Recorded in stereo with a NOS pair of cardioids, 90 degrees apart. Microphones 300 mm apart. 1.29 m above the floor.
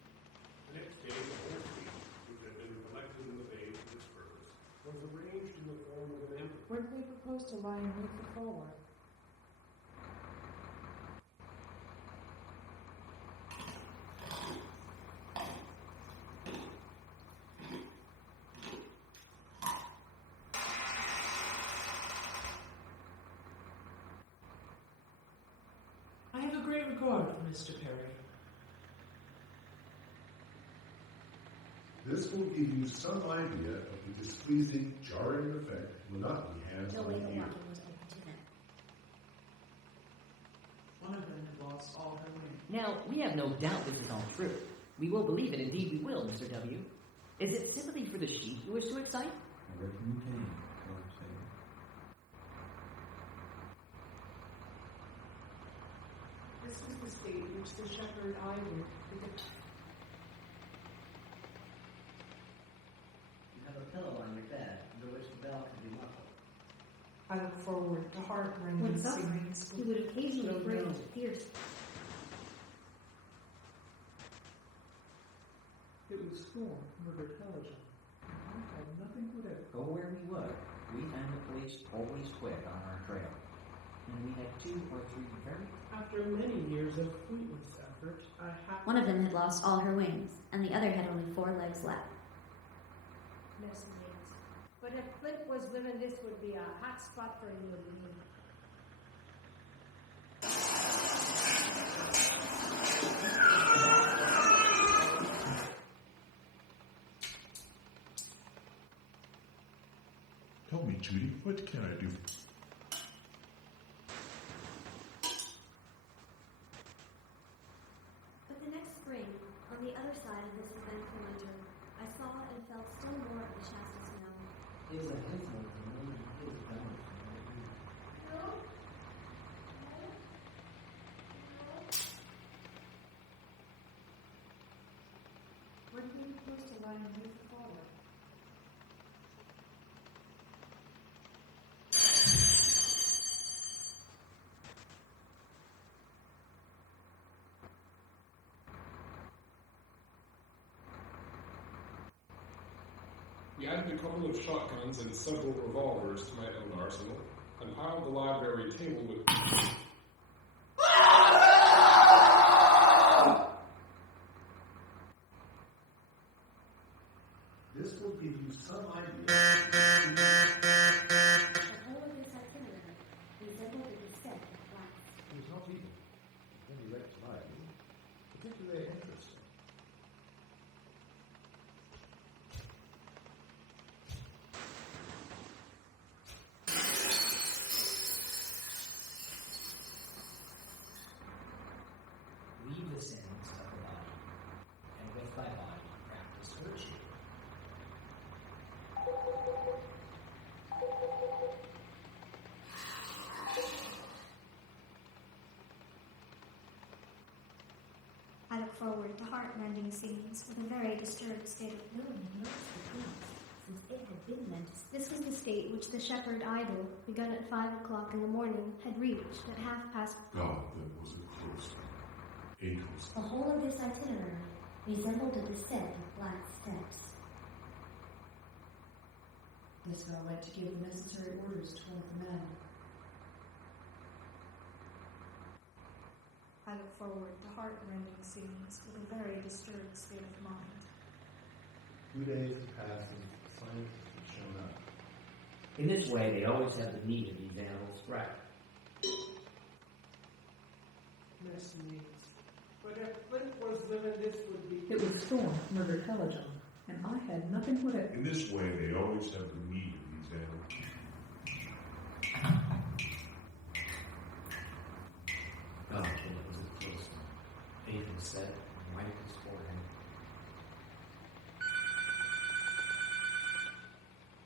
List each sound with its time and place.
0.7 s a man speaking: 60° left, 1.1 m
6.7 s a woman speaking: 15° right, 0.6 m
13.5 s chewing: 50° right, 0.8 m
20.4 s a squeak: 45° left, 1.1 m
26.3 s a woman speaking: 65° left, 0.9 m
32.0 s a man speaking: 70° left, 1.6 m
36.9 s a woman speaking: 40° right, 0.5 m
41.0 s a woman speaking: 65° left, 1.4 m
42.7 s a man speaking: 5° right, 0.5 m
49.7 s a man speaking: 20° right, 0.9 m
56.6 s a woman speaking: 65° left, 1.1 m
59.4 s a splash: 70° left, 1.6 m
63.5 s a man speaking: 60° left, 1.4 m
67.3 s a woman speaking: 10° right, 1.1 m
68.8 s a woman speaking: 40° left, 0.7 m
70.4 s a woman speaking: 20° right, 0.5 m
76.1 s a woman speaking: 55° left, 1.4 m
79.7 s a man speaking: 5° left, 0.6 m
85.9 s a woman speaking: 35° right, 0.6 m
88.9 s a woman speaking: 55° left, 0.5 m
93.6 s a woman speaking: 50° left, 0.7 m
100.4 s a baby crying: 30° left, 0.9 m
107.2 s a splash: 50° left, 0.6 m
110.7 s a man speaking: 50° left, 0.5 m
112.3 s a crack: 60° right, 0.7 m
118.5 s a woman speaking: 50° left, 0.8 m
124.9 s a man speaking: 60° left, 1.4 m
128.1 s a child speaking: 50° left, 0.9 m
131.9 s a camera shutter: 55° left, 1.4 m
135.9 s a woman speaking: 50° left, 0.9 m
141.9 s a bell: 40° left, 0.5 m
153.6 s a man speaking: 20° left, 1.0 m
159.3 s ticking: 5° left, 0.5 m
160.8 s a scream: 55° left, 1.2 m
167.7 s a man speaking: 65° left, 1.6 m
169.3 s an alarm: 45° right, 0.7 m
171.7 s a woman speaking: 5° left, 0.8 m
175.3 s a man speaking: 70° left, 0.5 m
181.9 s a whoosh: 70° left, 1.6 m
186.7 s dishes clattering: 30° right, 0.8 m
192.6 s a man speaking: 50° left, 1.2 m
199.0 s a phone ringing: 50° left, 0.5 m
202.6 s a hiss: 15° left, 1.0 m
208.5 s a woman speaking: 65° left, 0.7 m
211.9 s a woman speaking: 50° right, 0.7 m
214.9 s a woman speaking: 70° left, 0.6 m
220.3 s a man speaking: 65° left, 1.6 m
223.2 s a woman speaking: 15° left, 1.2 m
229.8 s a woman speaking: 45° left, 1.2 m
236.7 s a woman speaking: 10° left, 0.6 m
242.1 s a man speaking: 10° right, 1.0 m
245.8 s a man speaking: 25° right, 0.8 m
249.0 s a cowbell: 30° left, 1.0 m
251.4 s a woman speaking: 60° left, 1.2 m
254.9 s a woman speaking: 5° left, 0.7 m
258.1 s a man speaking: 35° left, 1.1 m
260.7 s dripping: 60° left, 1.1 m
265.9 s a man speaking: 50° left, 1.2 m
271.6 s a phone ringing: 10° right, 1.3 m